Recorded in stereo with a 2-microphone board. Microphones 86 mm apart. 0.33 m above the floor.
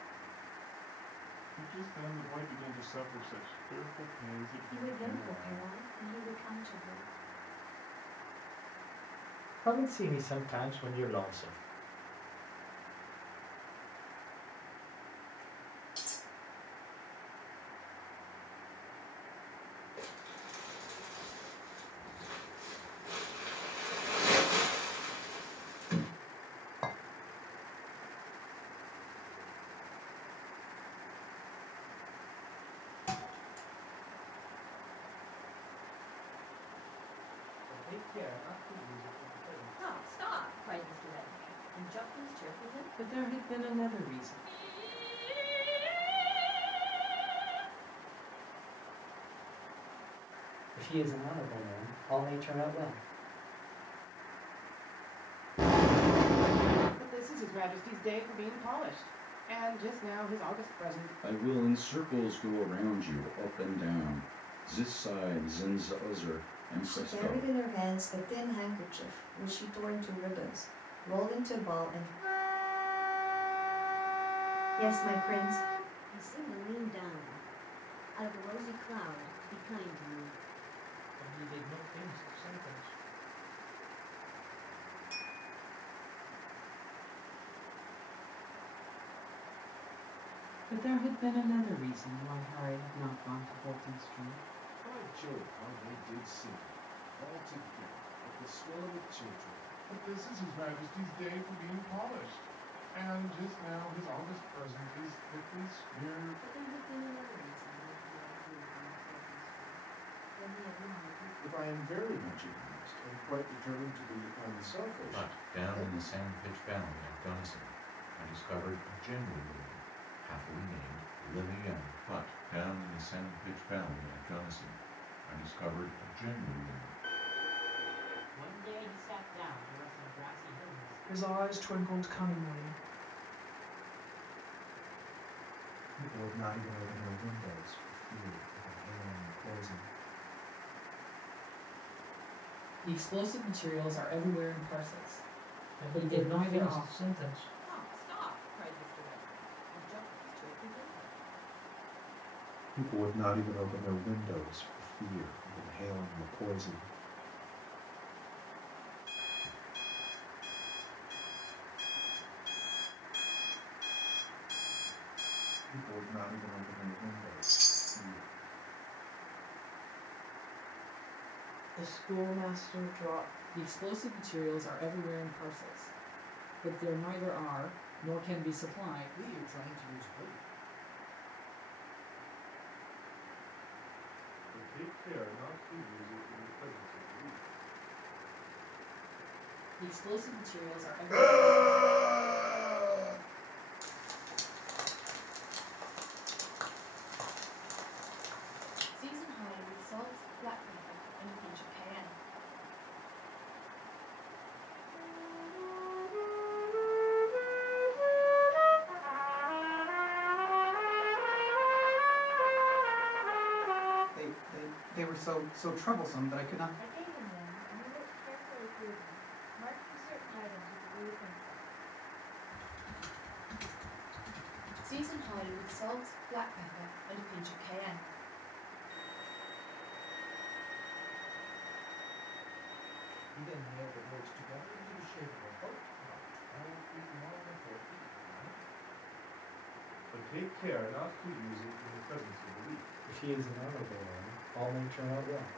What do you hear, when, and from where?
1.6 s a man speaking: 55° left (ahead or behind), 1.4 m; by 5.7 s 35° right (ahead or behind), 1.6 m
4.7 s a woman speaking: 20° left (ahead or behind), 0.9 m
9.7 s a man speaking: 30° left (ahead or behind), 1.0 m
16.0 s cutlery clinking: 70° left (ahead or behind), 1.4 m
20.0 s crumpling: 40° right (ahead or behind), 1.2 m
26.8 s a clink: 5° right (ahead or behind), 0.5 m
33.1 s a thud: 20° left (ahead or behind), 1.3 m
37.7 s a man speaking: 35° right (ahead or behind), 1.4 m
39.8 s a woman speaking: 10° right (ahead or behind), 1.5 m
43.0 s a woman speaking: centre (ahead or behind), 0.9 m
44.5 s singing: 15° left (ahead or behind), 1.9 m
50.8 s a man speaking: centre (ahead or behind), 1.4 m
55.6 s an explosion: 55° right (ahead or behind), 1.2 m
57.0 s a man speaking: 20° right (ahead or behind), 0.8 m
61.2 s a man speaking: 15° right (ahead or behind), 1.1 m
66.8 s a woman speaking: 30° left (ahead or behind), 1.1 m
72.2 s a flute: 45° right (ahead or behind), 1.8 m
74.8 s a woman speaking: 15° left (ahead or behind), 1.1 m
76.1 s a woman speaking: 5° left (ahead or behind), 0.8 m
81.2 s a woman speaking: 20° right (ahead or behind), 0.9 m
85.1 s a bell: 25° right (ahead or behind), 1.0 m
90.7 s a woman speaking: 10° right (ahead or behind), 1.2 m
94.8 s a man speaking: 15° right (ahead or behind), 1.3 m
99.9 s a man speaking: 25° right (ahead or behind), 1.9 m
106.4 s a woman speaking: 30° right (ahead or behind), 1.2 m
111.4 s a man speaking: 40° left (ahead or behind), 1.2 m
115.1 s a man speaking: centre (ahead or behind), 1.0 m
122.1 s a man speaking: 40° right (ahead or behind), 1.7 m
127.0 s a violin: 15° left (ahead or behind), 0.7 m
128.3 s a man speaking: 35° right (ahead or behind), 1.7 m
131.1 s a woman speaking: centre (ahead or behind), 1.3 m
136.0 s a man speaking: 35° left (ahead or behind), 1.8 m
142.8 s a man speaking: 15° right (ahead or behind), 1.9 m
145.8 s a woman speaking: 45° right (ahead or behind), 1.9 m
147.7 s a woman speaking: 5° left (ahead or behind), 0.8 m
152.8 s a man speaking: centre (ahead or behind), 1.1 m
159.1 s an alarm clock: 55° right (ahead or behind), 1.5 m
165.7 s a man speaking: 35° right (ahead or behind), 1.7 m
167.4 s a chime: 20° right (ahead or behind), 1.9 m
171.8 s a woman speaking: 40° right (ahead or behind), 1.3 m
173.5 s a man speaking: 5° right (ahead or behind), 1.0 m
179.2 s a man speaking: 25° left (ahead or behind), 0.9 m
184.5 s a man speaking: 15° left (ahead or behind), 1.7 m
189.8 s a man speaking: 25° left (ahead or behind), 1.6 m
191.1 s a shout: centre (ahead or behind), 1.3 m
193.8 s frying: 35° right (ahead or behind), 0.7 m
198.9 s a woman speaking: 20° right (ahead or behind), 1.0 m
204.9 s a flute: 10° right (ahead or behind), 0.5 m
208.9 s a trumpet: 25° right (ahead or behind), 0.6 m
214.2 s a man speaking: 25° left (ahead or behind), 1.8 m
216.8 s a woman speaking: 45° right (ahead or behind), 1.3 m
222.5 s typing on a keyboard: 15° right (ahead or behind), 1.9 m
224.8 s a woman speaking: 35° right (ahead or behind), 1.0 m
228.9 s a violin: 20° right (ahead or behind), 1.5 m
233.3 s a man speaking: 10° left (ahead or behind), 2.0 m
240.1 s a man speaking: 30° left (ahead or behind), 1.8 m
243.1 s a man speaking: 25° right (ahead or behind), 1.1 m